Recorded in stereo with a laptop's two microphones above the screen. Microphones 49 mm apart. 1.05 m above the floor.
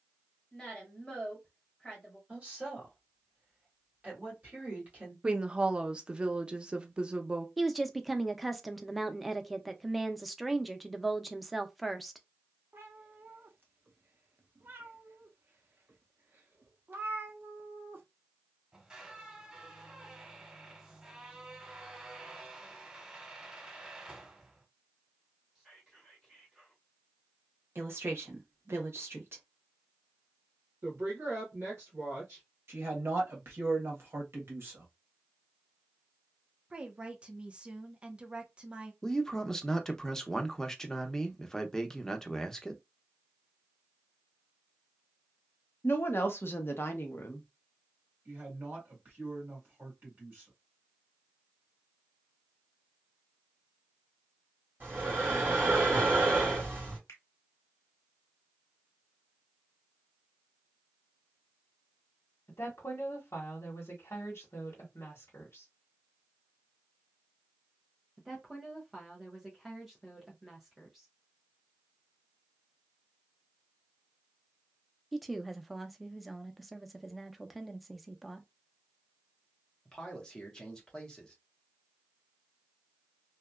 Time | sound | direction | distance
0.5 | a woman speaking | 15° left (ahead or behind) | 1.3 m
2.3 | a woman speaking | 30° right (ahead or behind) | 1.6 m
5.2 | a woman speaking | 20° right (ahead or behind) | 0.6 m
7.6 | a woman speaking | centre (ahead or behind) | 0.5 m
12.7 | a cat meowing | 45° right (ahead or behind) | 0.6 m
18.7 | a squeak | 15° right (ahead or behind) | 1.1 m
25.6 | whispering | 10° right (ahead or behind) | 1.7 m
27.8 | a woman speaking | 60° right (ahead or behind) | 1.0 m
30.8 | a woman speaking | 55° right (ahead or behind) | 1.0 m
32.7 | a man speaking | 55° right (ahead or behind) | 1.2 m
36.7 | a woman speaking | 25° right (ahead or behind) | 0.5 m
39.0 | a man speaking | 10° left (ahead or behind) | 0.6 m
45.8 | a woman speaking | 50° left (ahead or behind) | 0.6 m
48.2 | a man speaking | 35° right (ahead or behind) | 1.5 m
54.8 | breathing | 45° right (ahead or behind) | 1.7 m
57.1 | a finger snap | 75° left (ahead or behind) | 1.2 m
62.5 | a woman speaking | 65° left (ahead or behind) | 1.0 m
68.2 | a woman speaking | 5° right (ahead or behind) | 0.6 m
75.1 | a woman speaking | centre (ahead or behind) | 0.5 m
79.8 | a man speaking | 10° left (ahead or behind) | 1.0 m